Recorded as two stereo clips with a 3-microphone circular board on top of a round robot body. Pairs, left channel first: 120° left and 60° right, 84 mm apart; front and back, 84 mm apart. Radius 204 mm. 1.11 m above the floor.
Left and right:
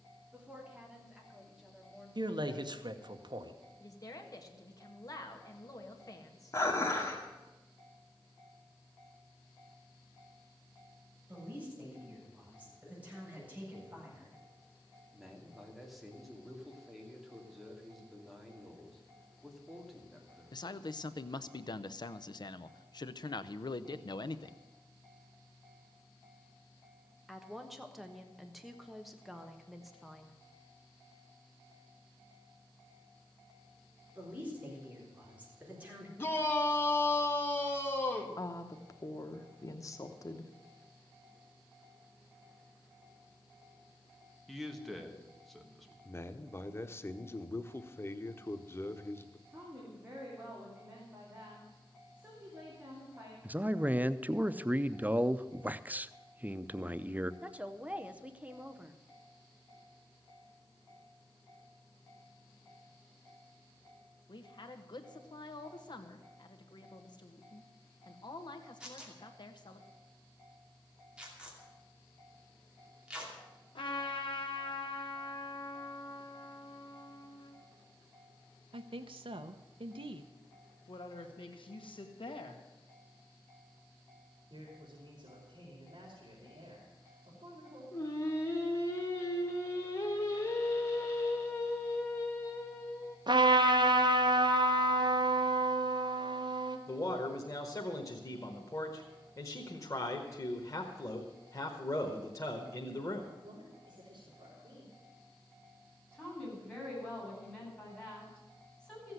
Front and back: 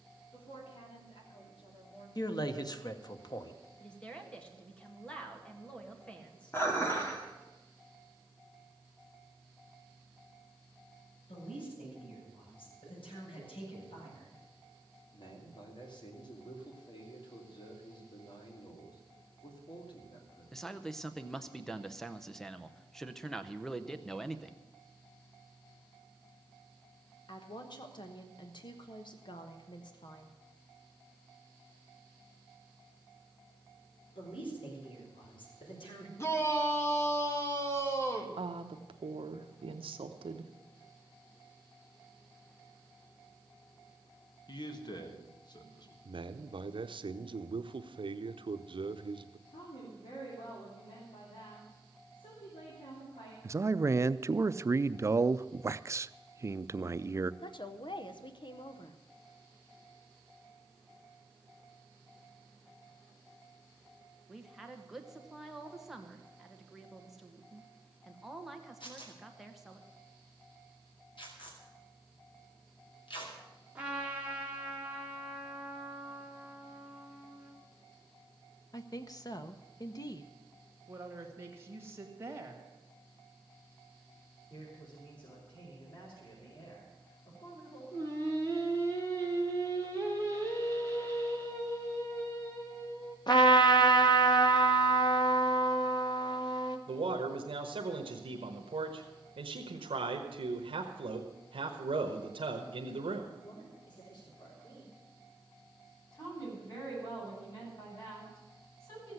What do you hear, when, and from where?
0.3 s a woman speaking: 15° left, 3.5 m; by 2.5 s 35° left, 3 m
2.1 s a man speaking: 35° right, 1.4 m
3.8 s a woman speaking: 75° left, 2 m
6.5 s dishes clattering: 65° left, 1.8 m
11.3 s a woman speaking: 15° left, 7.5 m
15.1 s a man speaking: 30° left, 2.5 m
20.5 s a man speaking: 85° left, 0.7 m
27.3 s a woman speaking: 30° left, 1.3 m
34.1 s a woman speaking: 15° left, 4.5 m
36.2 s a shout: 60° left, 2 m
38.4 s a woman speaking: 175° left, 0.9 m
44.5 s a man speaking: 35° left, 1.8 m
46.0 s a man speaking: straight behind, 1.0 m
49.5 s a woman speaking: 10° left, 3.5 m
53.4 s a man speaking: 125° right, 0.6 m
57.4 s a woman speaking: 15° left, 1.1 m
64.3 s a woman speaking: 95° left, 1.7 m
68.8 s tearing paper: 20° left, 2.5 m
73.8 s a trumpet: 100° left, 2.5 m
78.7 s a woman speaking: 45° right, 0.6 m
80.9 s a woman speaking: 120° left, 2.5 m
84.5 s a man speaking: 25° right, 4.5 m
87.9 s singing: 65° left, 1.6 m
93.3 s a trumpet: 30° right, 1.4 m
96.9 s a man speaking: 175° left, 1.2 m
103.4 s a woman speaking: 30° right, 5 m
106.1 s a woman speaking: 45° left, 10 m